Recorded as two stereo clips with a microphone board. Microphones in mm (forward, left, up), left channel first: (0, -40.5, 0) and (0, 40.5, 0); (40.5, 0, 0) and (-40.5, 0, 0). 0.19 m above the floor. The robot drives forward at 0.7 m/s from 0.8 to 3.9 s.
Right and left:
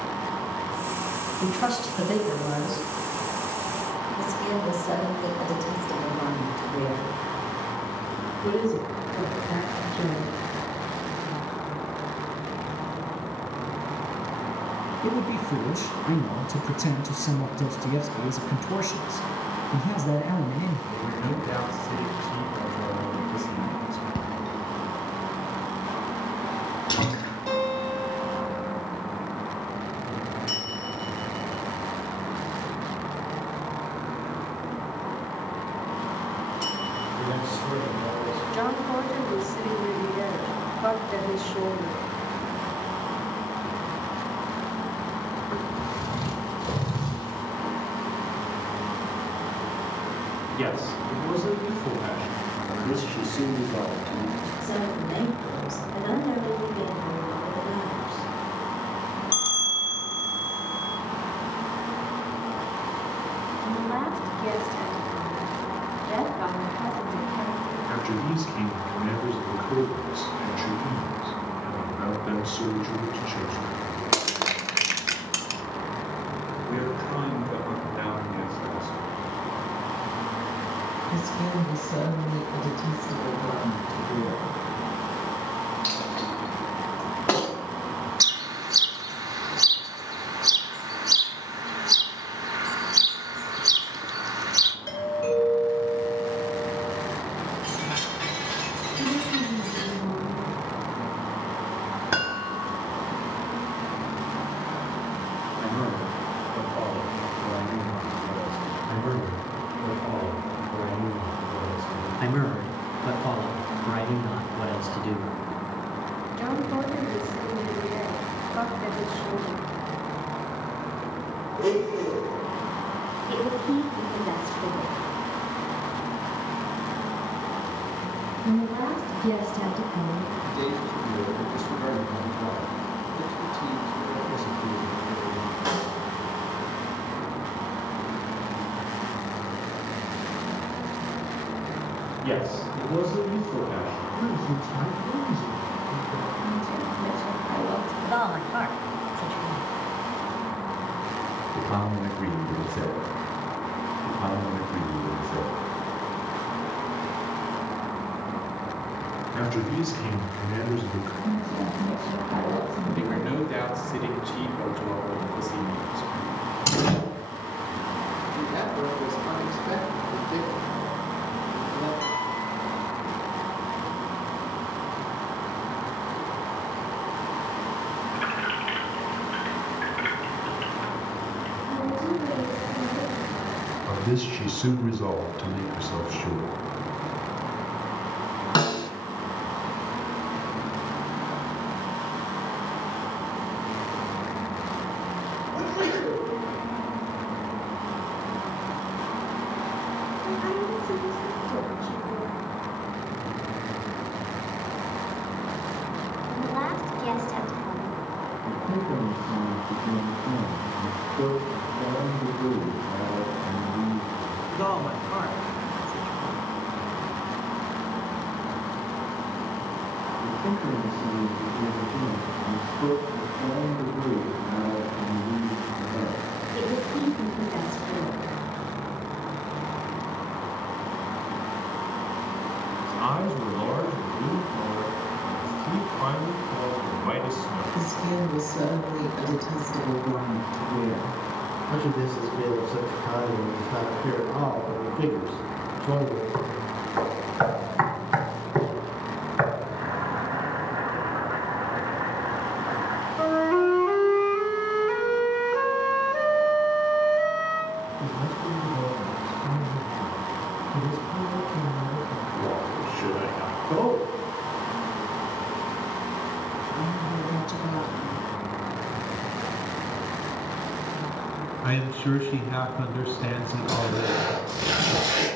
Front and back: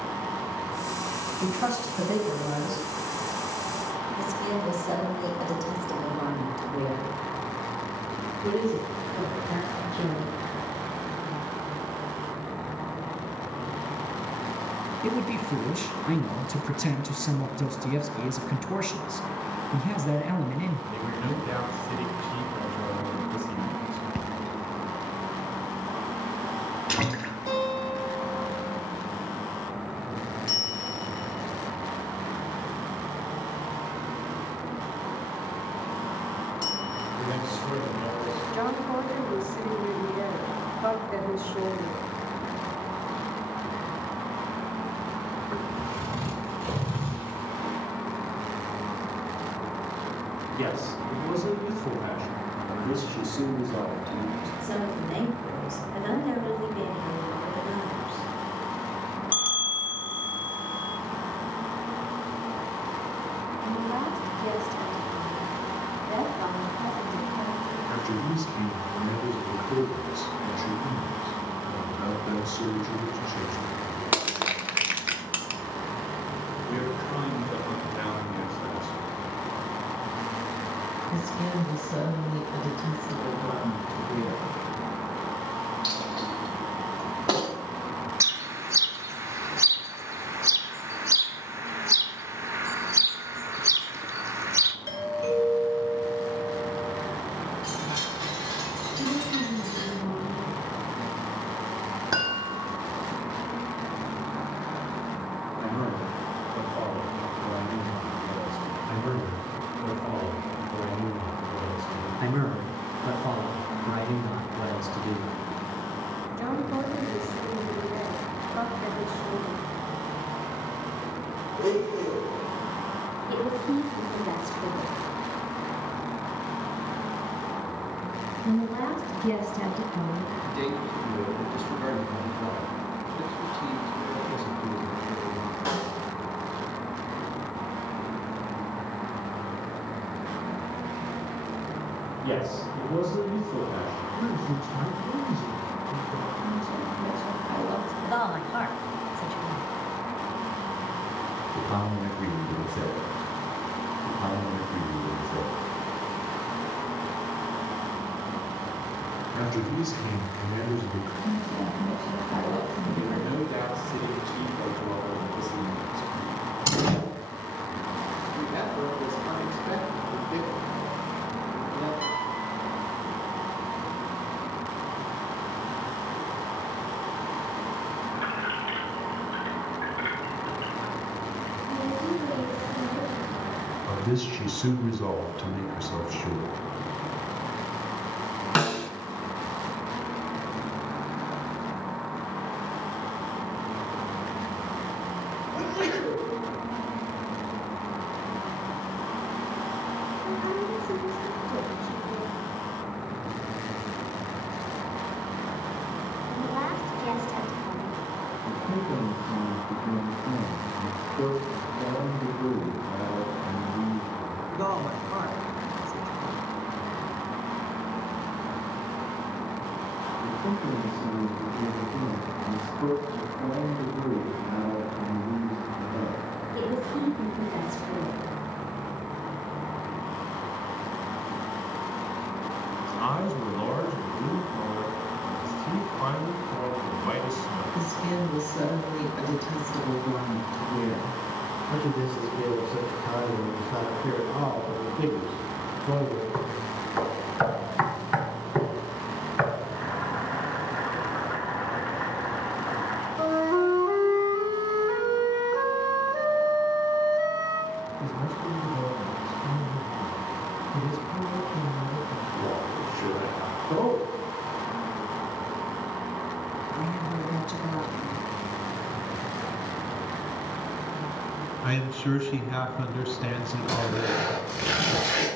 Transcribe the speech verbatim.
We trust the baker was. The skin was suddenly a detestable garment to wear. What is it? It would be foolish, I know, to pretend to sum up Dostoevsky as a contortionist. He has that element in him. They were no doubt city cheap as a pussy matters. John Carter was sitting near the edge, tugged at his shoulder. Yes, it was a youthful passion, but this she soon resolved to. Some of the main girls had undoubtedly been here longer than others. In the last guest testimony, that guy had to be careful. After these came the commanders of the cohorts and tribunes, and about their surgery to children. We are trying to hunt down the assassin. The skin was suddenly a detestable garment to wear. I murmured, what followed, for I knew not what else. I murmured, what followed, for I knew not what else to do. I murmured, what followed, for I knew not what else to do. John Carter was sitting near the edge, tugged at his shoulder. It was he who possessed the book. When the last guest had to go, David Wood had disregarded my water, but fatigued that was a good Yes, it was a youthful passion. Where is your time? Where is it? With all my heart, Citrine. The calm went green with its head. The calm went green with its head. After these came the commanders of the cohorts. They were no doubt sitting chief of dwell in pussy matters. The effort was unexpectedly different. Of this she soon resolved to make herself sure. When the last guest had to come, the tinkling sound became thin and spoke of falling debris out and leaves. With all my heart, Citrine. The tinkling sound became thin and spoke of falling debris out and leaves ahead. It was he who possessed the book. His eyes were large and blue in color, and his teeth finely formed and white as snow. His skin was suddenly a detestable garment to wear. Much of this is made of such a kind that it does not appear at all from the figures, showing that his muscular development is extremely high, but his power came out of him. Why should I not go? I have heard much about him. I am sure she half understands it already.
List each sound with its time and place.
1.4 s a woman speaking: 170° left, 1.5 m; by 2.9 s 175° left, 2 m
4.2 s a woman speaking: 150° right, 3.5 m
8.4 s a woman speaking: 140° right, 2.5 m
15.0 s a man speaking: 85° right, 1.5 m
20.9 s a man speaking: 115° right, 1.6 m
24.1 s a splash: 100° right, 1.2 m
27.5 s a guitar: 135° left, 3.5 m
30.5 s a bell: 175° left, 3.5 m
37.2 s a man speaking: 105° left, 5 m
38.5 s a woman speaking: 165° left, 1.0 m
45.5 s footsteps: 140° right, 3.5 m; by 47.4 s 115° right, 2.5 m
50.6 s a man speaking: 145° left, 1.6 m
52.7 s a man speaking: 175° right, 4 m
54.6 s a woman speaking: 135° right, 3.5 m
59.3 s a bell: 110° right, 0.7 m
63.6 s a woman speaking: 165° left, 1.5 m
67.9 s a man speaking: 165° left, 2 m
74.1 s crushing: 120° left, 0.9 m
76.7 s a man speaking: 100° left, 2.5 m
81.1 s a woman speaking: 120° right, 2.5 m
85.8 s a dropped coin: 160° right, 2 m
88.2 s a bird: 125° left, 0.5 m
94.9 s a doorbell: 145° right, 4.5 m
97.6 s a chime: 160° left, 4 m
99.0 s a woman speaking: 90° left, 3 m
102.1 s a chime: 145° left, 1.5 m
105.6 s a man speaking: 160° left, 4 m
108.9 s a man speaking: 95° left, 4.5 m
112.2 s a man speaking: 165° right, 1.8 m
116.4 s a woman speaking: 155° left, 1.2 m
121.6 s a blender: 135° left, 2.5 m
123.3 s a woman speaking: 160° left, 5 m
128.4 s a woman speaking: 75° left, 2.5 m
130.4 s a man speaking: 115° right, 2.5 m
135.7 s a snare drum: 125° left, 4.5 m
142.2 s a man speaking: 150° left, 4 m
144.2 s a man speaking: 145° right, 2 m
146.4 s a woman speaking: 140° left, 3 m
148.0 s a woman speaking: 70° left, 1.2 m
151.6 s a man speaking: 125° left, 1.3 m
154.0 s a man speaking: 135° left, 1.6 m
159.3 s a man speaking: 175° right, 3 m
161.2 s a woman speaking: 85° left, 4 m
162.9 s a man speaking: straight behind, 2.5 m
166.7 s a door slam: 145° right, 4.5 m
168.3 s a woman speaking: 120° left, 3 m
172.0 s a piano: 120° right, 1.5 m
178.1 s keys jangling: 175° left, 3.5 m
181.7 s a woman speaking: 135° left, 2.5 m
183.9 s a man speaking: 100° left, 1.1 m
188.6 s a snare drum: 80° right, 1.0 m
195.5 s a sneeze: 95° left, 4.5 m
200.2 s a woman speaking: 160° right, 4 m
206.3 s a woman speaking: 155° right, 1.2 m
208.4 s a man speaking: 70° left, 4 m
214.5 s a woman speaking: 160° right, 1.5 m
220.2 s a man speaking: 160° left, 2.5 m
226.6 s a woman speaking: 160° right, 2.5 m
232.8 s a man speaking: 55° left, 1.5 m
237.8 s a woman speaking: 75° left, 3.5 m
241.7 s a man speaking: 125° left, 1.4 m
246.3 s knocking: 105° left, 1.7 m
249.6 s boiling: 80° left, 4.5 m
253.2 s a flute: 175° left, 0.9 m
258.0 s a man speaking: 65° left, 1.3 m
262.4 s a man speaking: 140° left, 3 m
266.7 s a woman speaking: 105° right, 2.5 m
271.6 s a man speaking: 70° right, 1.2 m
273.7 s tearing paper: 75° left, 5 m